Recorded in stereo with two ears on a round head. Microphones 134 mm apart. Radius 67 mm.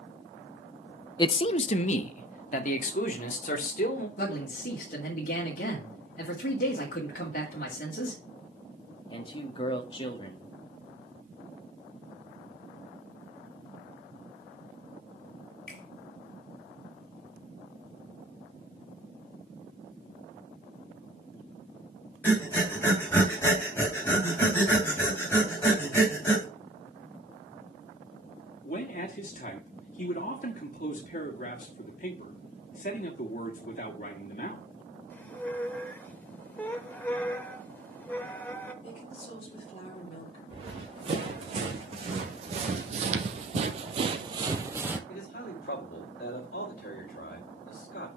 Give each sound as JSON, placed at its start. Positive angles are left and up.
{"t": 1.2, "sound": "a man speaking", "side_deg": 30, "distance_m": 0.5}
{"t": 4.2, "sound": "a man speaking", "side_deg": 60, "distance_m": 2.5}
{"t": 9.1, "sound": "a man speaking", "side_deg": 35, "distance_m": 1.6}
{"t": 15.7, "sound": "a finger snap", "side_deg": 70, "distance_m": 3.5}
{"t": 22.2, "sound": "breathing", "side_deg": 15, "distance_m": 3.0}
{"t": 28.6, "sound": "a man speaking", "side_deg": 55, "distance_m": 1.4}
{"t": 35.1, "sound": "a squeak", "side_deg": 10, "distance_m": 0.8}
{"t": 38.8, "sound": "a woman speaking", "side_deg": 40, "distance_m": 2.5}
{"t": 40.5, "sound": "running footsteps", "side_deg": -40, "distance_m": 3.0}
{"t": 45.1, "sound": "a man speaking", "side_deg": 65, "distance_m": 3.0}